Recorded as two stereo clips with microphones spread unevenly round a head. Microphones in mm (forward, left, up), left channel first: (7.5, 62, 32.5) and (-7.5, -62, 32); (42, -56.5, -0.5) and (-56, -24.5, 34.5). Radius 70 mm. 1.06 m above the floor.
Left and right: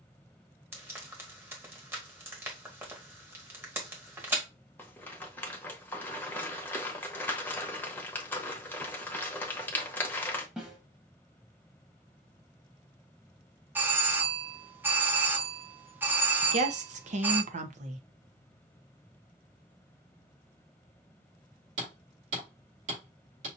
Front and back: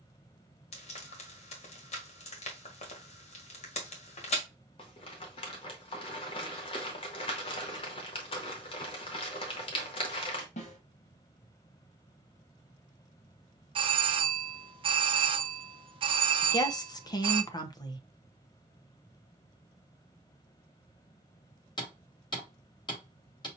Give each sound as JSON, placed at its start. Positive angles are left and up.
{"t": 0.7, "sound": "frying", "azimuth_deg": -25, "distance_m": 1.5}
{"t": 4.8, "sound": "a rattle", "azimuth_deg": 10, "distance_m": 1.1}
{"t": 10.6, "sound": "a snare drum", "azimuth_deg": -15, "distance_m": 1.4}
{"t": 13.8, "sound": "a doorbell", "azimuth_deg": -165, "distance_m": 0.6}
{"t": 16.4, "sound": "a woman speaking", "azimuth_deg": -65, "distance_m": 0.9}
{"t": 21.8, "sound": "hammering", "azimuth_deg": -65, "distance_m": 3.0}